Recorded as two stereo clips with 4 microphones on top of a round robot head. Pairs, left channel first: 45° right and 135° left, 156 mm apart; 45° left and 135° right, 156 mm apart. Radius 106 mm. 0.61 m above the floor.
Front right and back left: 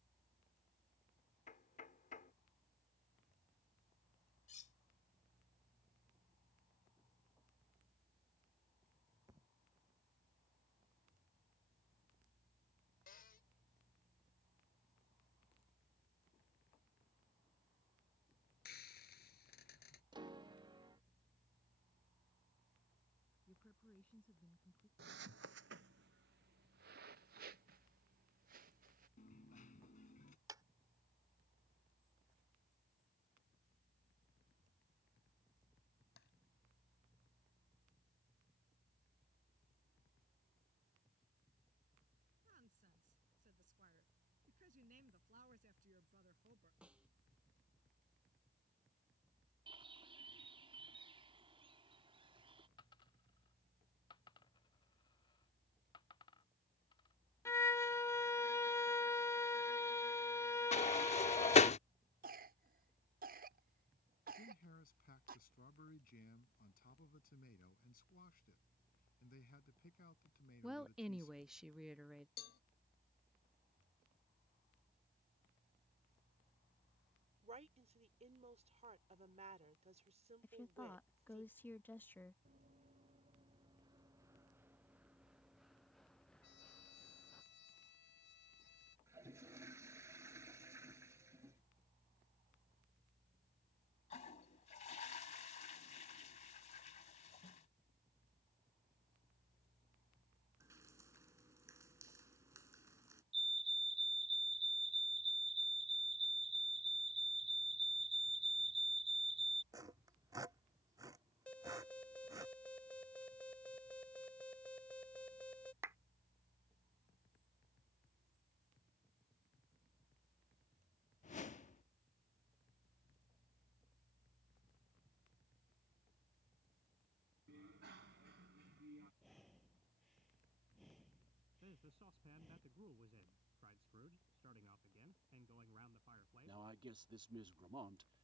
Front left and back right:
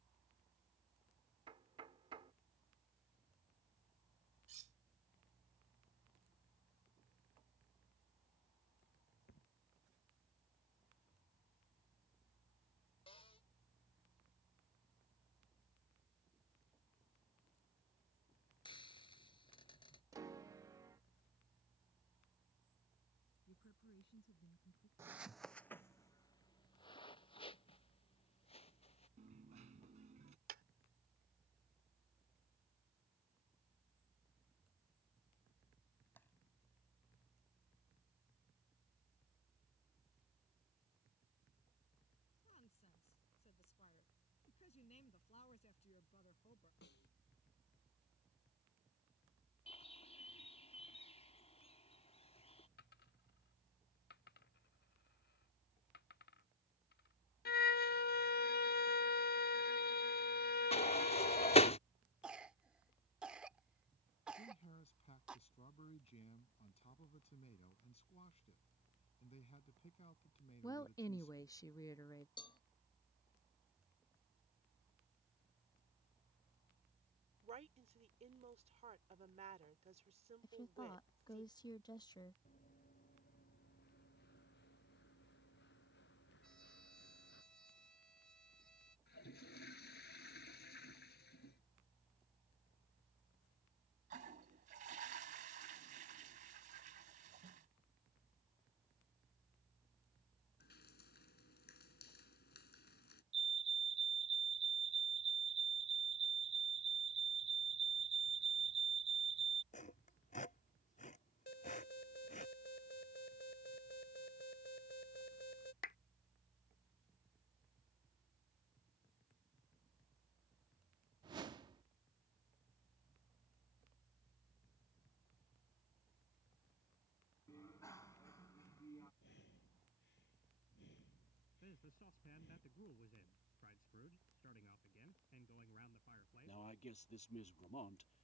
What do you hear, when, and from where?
1.5 s knocking: 80° right
4.5 s cutlery clinking: 90° right
9.3 s a thud: 65° left
13.1 s a cupboard door: 10° right
18.6 s frying: 20° right
20.1 s a piano: 170° left
23.5 s a woman speaking: 35° left
25.0 s footsteps: 150° left; by 29.1 s 95° left
29.2 s a dropped coin: 85° right
30.5 s a clap: 155° right
36.2 s tapping: 35° right
42.5 s a woman speaking: 95° left
46.8 s a snare drum: 50° left
49.7 s a bird: 85° left
52.8 s a dropped coin: 20° left
57.5 s a violin: 30° left
60.7 s a sliding door: 5° right
62.2 s a cough: 140° left
64.4 s a man speaking: 10° right
70.6 s a woman speaking: 55° left
72.4 s a cowbell: 20° right
77.4 s a woman speaking: straight behind
80.4 s a woman speaking: 20° left
82.5 s running footsteps: 85° left; by 87.4 s 35° left
86.4 s a trumpet: 40° right
89.1 s a toilet flushing: 60° left
94.1 s a toilet flushing: 90° right
100.6 s dripping: 60° left
103.3 s a fire alarm: straight behind
109.7 s sawing: 70° left
111.5 s an alarm: 35° left
115.8 s a clap: 60° left
121.2 s a whoosh: 75° right
127.5 s a bicycle bell: 115° left
129.2 s breathing: 45° left
131.6 s a man speaking: 80° left
136.5 s a man speaking: 80° left